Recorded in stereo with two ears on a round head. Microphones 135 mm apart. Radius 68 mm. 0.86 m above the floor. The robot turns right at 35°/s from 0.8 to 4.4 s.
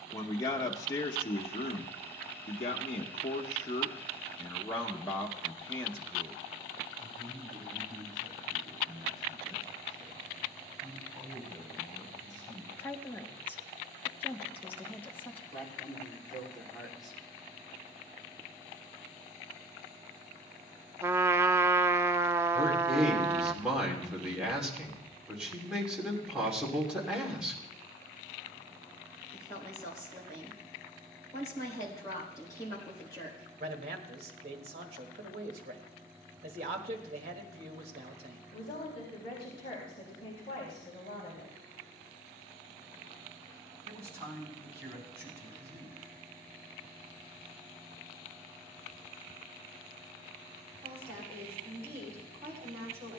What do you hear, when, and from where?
0.1 s a man speaking: 35° left, 0.9 m; by 6.4 s 160° left, 0.9 m
7.0 s a man speaking: 25° right (ahead or behind), 6 m
12.8 s a woman speaking: 15° left (ahead or behind), 1.3 m
15.5 s a man speaking: centre (ahead or behind), 3 m
21.0 s a trumpet: 15° right (ahead or behind), 0.5 m
22.5 s a man speaking: 5° right (ahead or behind), 3 m
29.3 s a woman speaking: 20° left (ahead or behind), 4 m
33.6 s a man speaking: 45° right (ahead or behind), 1.5 m
38.5 s a woman speaking: 35° left (ahead or behind), 3.5 m
43.9 s a man speaking: 20° right (ahead or behind), 5 m
50.8 s a woman speaking: 20° right (ahead or behind), 7 m